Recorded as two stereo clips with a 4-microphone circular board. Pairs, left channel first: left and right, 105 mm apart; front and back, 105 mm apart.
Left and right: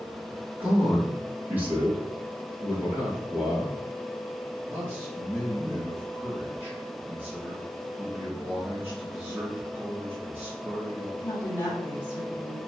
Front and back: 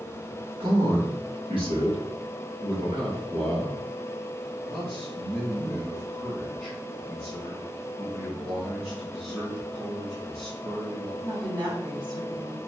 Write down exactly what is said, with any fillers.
God, he said, with a kind of laugh, us mere men of courage, consider, will be obliged to desert foes and spur them. Not in that way, certainly.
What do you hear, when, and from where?
0.6 s a man speaking: 160° right, 2.5 m
4.7 s a man speaking: 160° right, 2 m
11.2 s a woman speaking: 150° left, 1.8 m